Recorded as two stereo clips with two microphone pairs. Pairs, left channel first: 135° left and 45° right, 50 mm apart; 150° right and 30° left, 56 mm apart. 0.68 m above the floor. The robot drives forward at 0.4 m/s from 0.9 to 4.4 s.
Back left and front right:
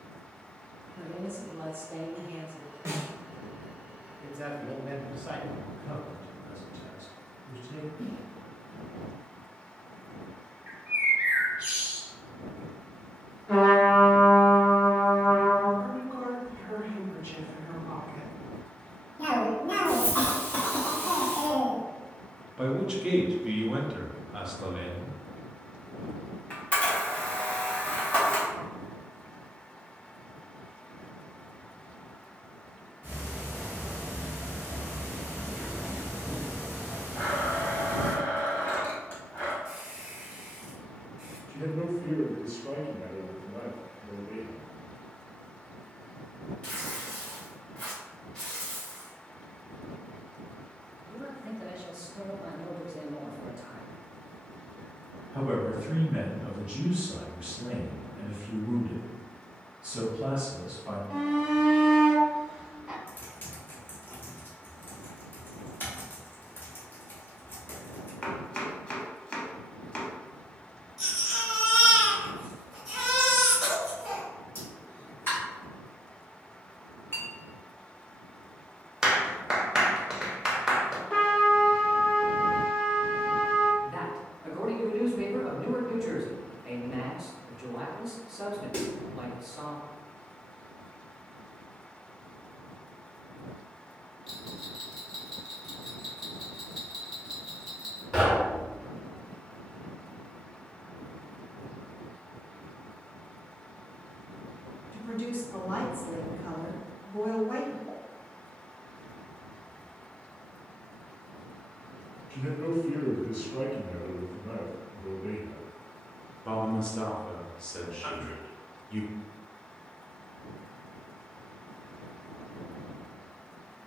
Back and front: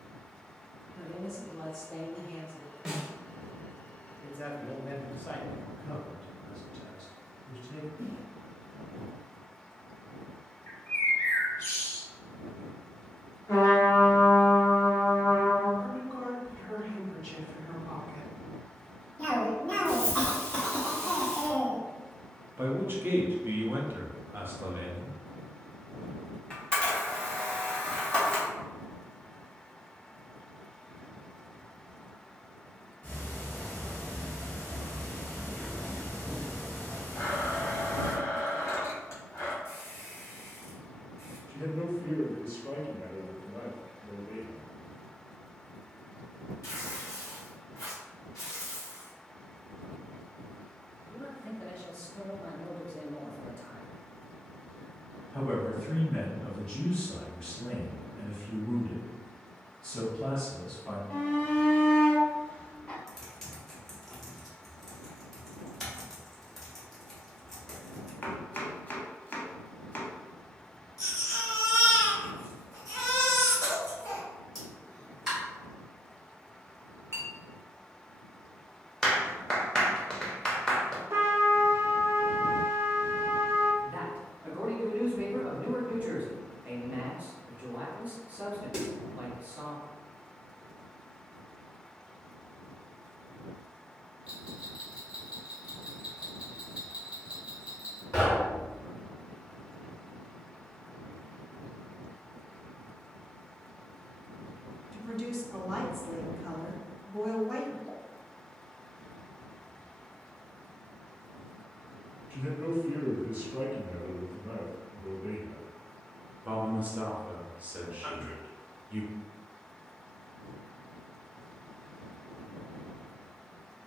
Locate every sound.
0.9 s a woman speaking: 55° right, 1.5 m; by 2.8 s 90° right, 1.4 m
2.9 s a snare drum: 50° right, 0.9 m; by 3.1 s 55° right, 0.8 m
4.2 s a man speaking: 100° right, 0.7 m; by 5.5 s 105° right, 0.7 m
5.6 s a man speaking: 135° left, 2.0 m
8.0 s a whoosh: 70° left, 0.8 m
10.7 s a bird: 110° right, 0.8 m
13.5 s a trumpet: 155° right, 1.0 m
15.8 s a woman speaking: 140° left, 1.9 m
19.2 s a cough: 155° left, 0.9 m
22.6 s a man speaking: 25° left, 0.6 m
26.5 s a camera shutter: 160° left, 1.0 m
33.0 s ticking: 105° right, 1.3 m
37.1 s a blender: 175° right, 1.1 m
39.6 s a squeak: 120° right, 1.0 m
41.5 s a man speaking: 160° right, 1.6 m
46.6 s tearing paper: 155° right, 1.5 m
51.0 s a man speaking: 110° right, 1.2 m
55.3 s a man speaking: 90° right, 1.0 m
61.1 s a shout: 110° right, 0.7 m
63.1 s typing on a keyboard: 130° left, 0.9 m
68.2 s chopping: 175° right, 0.6 m
71.0 s a baby crying: 130° right, 1.3 m
74.5 s a pop: 120° left, 1.7 m
77.1 s a clink: 170° left, 0.6 m
79.0 s a clap: 105° right, 0.6 m
81.1 s a trumpet: 65° left, 0.5 m
83.8 s a man speaking: 30° left, 0.9 m
88.7 s a snare drum: 105° left, 1.2 m
94.3 s a bell: 45° left, 0.7 m
98.1 s knocking: 130° right, 1.4 m
104.9 s a woman speaking: 130° left, 0.8 m
107.9 s a pop: 10° right, 0.8 m
112.3 s a man speaking: 85° left, 1.3 m
116.5 s a man speaking: 75° left, 0.7 m
118.0 s a man speaking: 145° left, 1.6 m